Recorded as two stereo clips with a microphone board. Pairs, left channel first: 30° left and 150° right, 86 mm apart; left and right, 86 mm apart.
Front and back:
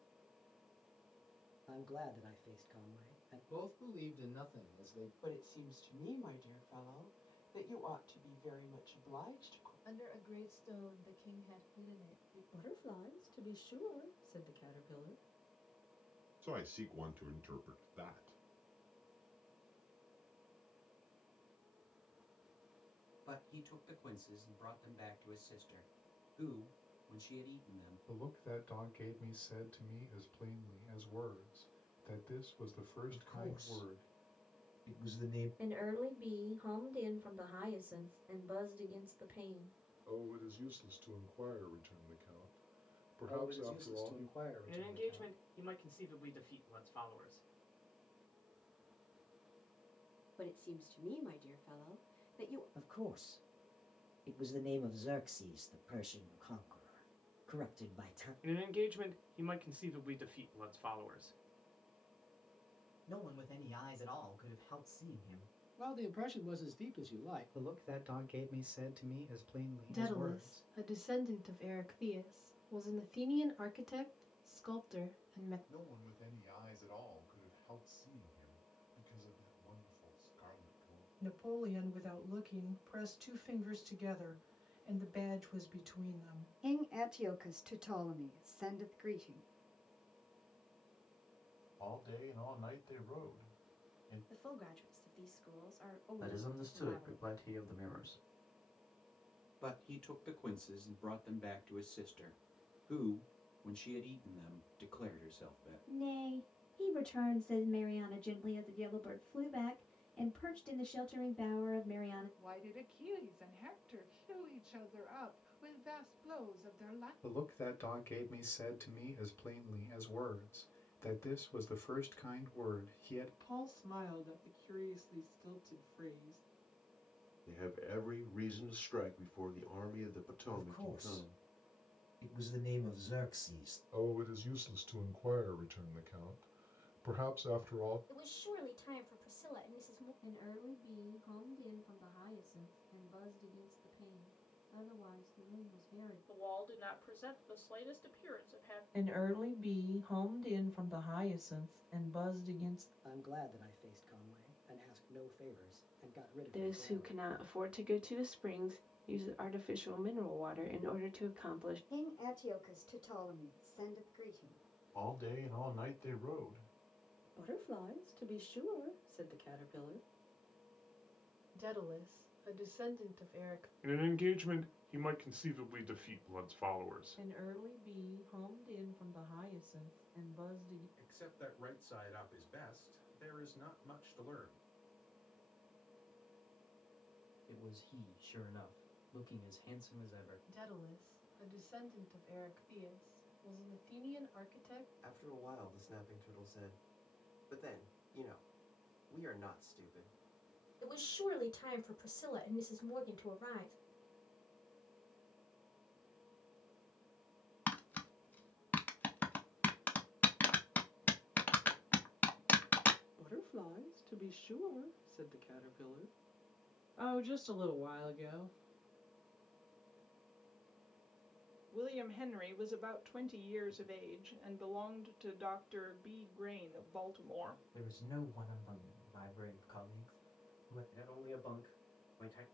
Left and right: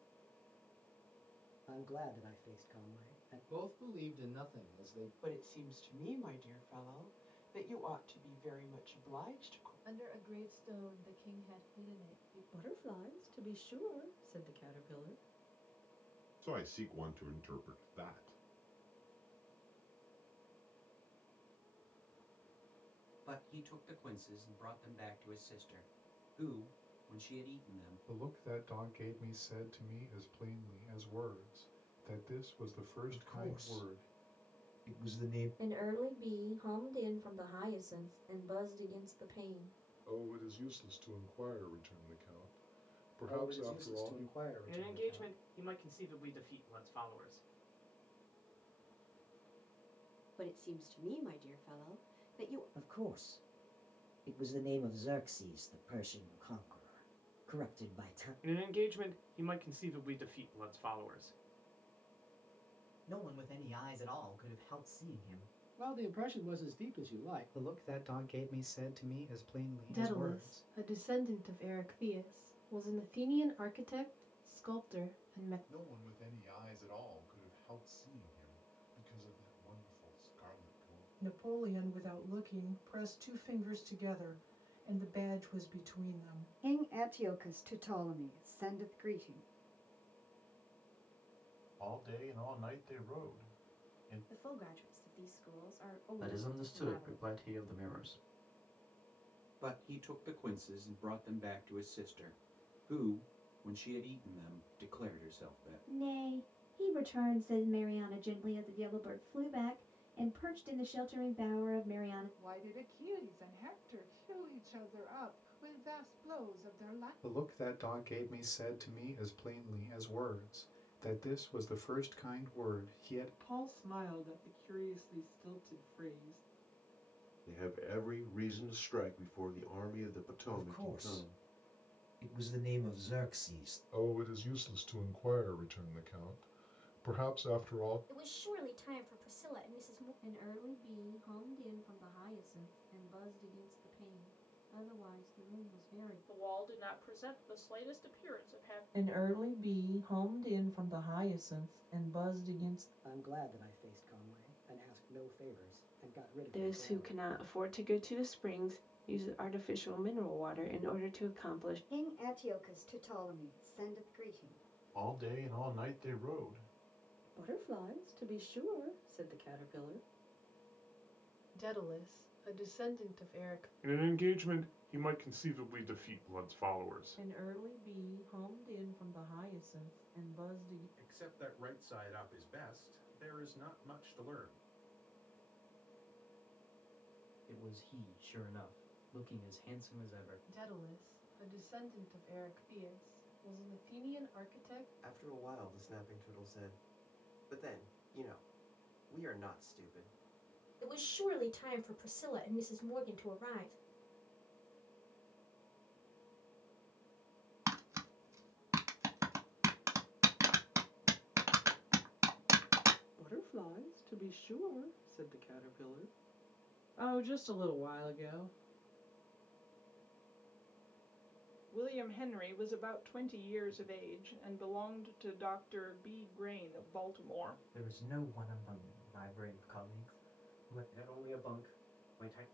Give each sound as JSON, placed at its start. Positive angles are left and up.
{"t": 1.7, "sound": "a man speaking", "azimuth_deg": 105, "distance_m": 1.2}
{"t": 3.5, "sound": "a man speaking", "azimuth_deg": -20, "distance_m": 1.9}
{"t": 5.2, "sound": "a woman speaking", "azimuth_deg": 15, "distance_m": 1.7}
{"t": 9.8, "sound": "a woman speaking", "azimuth_deg": -20, "distance_m": 1.4}
{"t": 12.5, "sound": "a woman speaking", "azimuth_deg": 15, "distance_m": 1.1}
{"t": 16.4, "sound": "a man speaking", "azimuth_deg": -120, "distance_m": 1.4}
{"t": 23.3, "sound": "a man speaking", "azimuth_deg": 20, "distance_m": 2.0}
{"t": 28.1, "sound": "a man speaking", "azimuth_deg": -35, "distance_m": 1.3}
{"t": 33.1, "sound": "a man speaking", "azimuth_deg": 5, "distance_m": 2.0}
{"t": 35.6, "sound": "a woman speaking", "azimuth_deg": -85, "distance_m": 1.6}
{"t": 40.1, "sound": "a man speaking", "azimuth_deg": -150, "distance_m": 0.8}
{"t": 43.3, "sound": "a man speaking", "azimuth_deg": 75, "distance_m": 1.0}
{"t": 44.7, "sound": "a man speaking", "azimuth_deg": 60, "distance_m": 1.1}
{"t": 50.4, "sound": "a woman speaking", "azimuth_deg": 35, "distance_m": 0.8}
{"t": 52.8, "sound": "a man speaking", "azimuth_deg": -75, "distance_m": 1.0}
{"t": 58.4, "sound": "a man speaking", "azimuth_deg": -110, "distance_m": 0.7}
{"t": 63.1, "sound": "a man speaking", "azimuth_deg": 55, "distance_m": 2.0}
{"t": 65.8, "sound": "a man speaking", "azimuth_deg": -55, "distance_m": 0.8}
{"t": 67.5, "sound": "a man speaking", "azimuth_deg": 170, "distance_m": 0.9}
{"t": 69.9, "sound": "a woman speaking", "azimuth_deg": -75, "distance_m": 1.0}
{"t": 75.7, "sound": "a man speaking", "azimuth_deg": 10, "distance_m": 2.0}
{"t": 81.2, "sound": "a woman speaking", "azimuth_deg": -65, "distance_m": 1.6}
{"t": 86.6, "sound": "a woman speaking", "azimuth_deg": -85, "distance_m": 0.7}
{"t": 91.8, "sound": "a man speaking", "azimuth_deg": 0, "distance_m": 1.9}
{"t": 94.3, "sound": "a woman speaking", "azimuth_deg": 110, "distance_m": 0.9}
{"t": 96.2, "sound": "a man speaking", "azimuth_deg": -5, "distance_m": 2.0}
{"t": 99.6, "sound": "a man speaking", "azimuth_deg": -45, "distance_m": 0.9}
{"t": 105.9, "sound": "a woman speaking", "azimuth_deg": -40, "distance_m": 1.2}
{"t": 112.4, "sound": "a woman speaking", "azimuth_deg": -70, "distance_m": 0.9}
{"t": 117.2, "sound": "a man speaking", "azimuth_deg": 75, "distance_m": 1.0}
{"t": 123.4, "sound": "a woman speaking", "azimuth_deg": 20, "distance_m": 1.9}
{"t": 127.5, "sound": "a man speaking", "azimuth_deg": 70, "distance_m": 1.0}
{"t": 130.5, "sound": "a man speaking", "azimuth_deg": 5, "distance_m": 2.0}
{"t": 133.9, "sound": "a man speaking", "azimuth_deg": 160, "distance_m": 1.0}
{"t": 138.1, "sound": "a woman speaking", "azimuth_deg": 0, "distance_m": 1.8}
{"t": 140.2, "sound": "a woman speaking", "azimuth_deg": 0, "distance_m": 2.0}
{"t": 146.3, "sound": "a woman speaking", "azimuth_deg": 80, "distance_m": 1.0}
{"t": 148.9, "sound": "a woman speaking", "azimuth_deg": -60, "distance_m": 1.4}
{"t": 153.0, "sound": "a man speaking", "azimuth_deg": -65, "distance_m": 0.9}
{"t": 156.5, "sound": "a woman speaking", "azimuth_deg": 160, "distance_m": 0.8}
{"t": 161.9, "sound": "a woman speaking", "azimuth_deg": 15, "distance_m": 1.9}
{"t": 164.9, "sound": "a man speaking", "azimuth_deg": -15, "distance_m": 1.6}
{"t": 167.4, "sound": "a woman speaking", "azimuth_deg": -30, "distance_m": 1.4}
{"t": 171.5, "sound": "a woman speaking", "azimuth_deg": 165, "distance_m": 0.9}
{"t": 173.8, "sound": "a man speaking", "azimuth_deg": -100, "distance_m": 0.7}
{"t": 177.2, "sound": "a woman speaking", "azimuth_deg": -100, "distance_m": 1.0}
{"t": 181.0, "sound": "a man speaking", "azimuth_deg": -25, "distance_m": 1.4}
{"t": 187.5, "sound": "a man speaking", "azimuth_deg": 30, "distance_m": 1.5}
{"t": 190.5, "sound": "a woman speaking", "azimuth_deg": -35, "distance_m": 1.7}
{"t": 195.0, "sound": "a man speaking", "azimuth_deg": 25, "distance_m": 1.5}
{"t": 200.8, "sound": "a woman speaking", "azimuth_deg": 60, "distance_m": 1.7}
{"t": 207.7, "sound": "tapping", "azimuth_deg": -40, "distance_m": 0.5}
{"t": 213.2, "sound": "a woman speaking", "azimuth_deg": 80, "distance_m": 0.8}
{"t": 217.0, "sound": "a woman speaking", "azimuth_deg": 110, "distance_m": 1.4}
{"t": 221.7, "sound": "a woman speaking", "azimuth_deg": 140, "distance_m": 0.9}
{"t": 227.7, "sound": "a man speaking", "azimuth_deg": 35, "distance_m": 1.9}
{"t": 230.9, "sound": "a man speaking", "azimuth_deg": 55, "distance_m": 1.3}